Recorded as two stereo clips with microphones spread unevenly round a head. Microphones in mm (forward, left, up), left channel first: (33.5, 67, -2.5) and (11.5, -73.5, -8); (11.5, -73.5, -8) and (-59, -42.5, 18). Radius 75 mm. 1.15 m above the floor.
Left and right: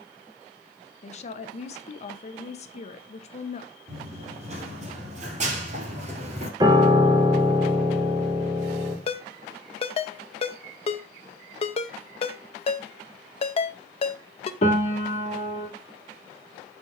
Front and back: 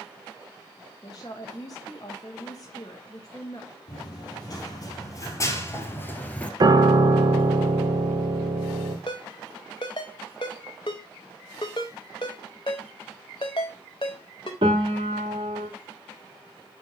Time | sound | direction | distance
1.0 | a woman speaking | 35° left | 0.8 m
3.9 | running footsteps | 60° right | 2.5 m
6.6 | a piano | 165° right | 0.7 m
9.1 | a ringtone | 40° left | 0.6 m
14.6 | a piano | 130° left | 1.3 m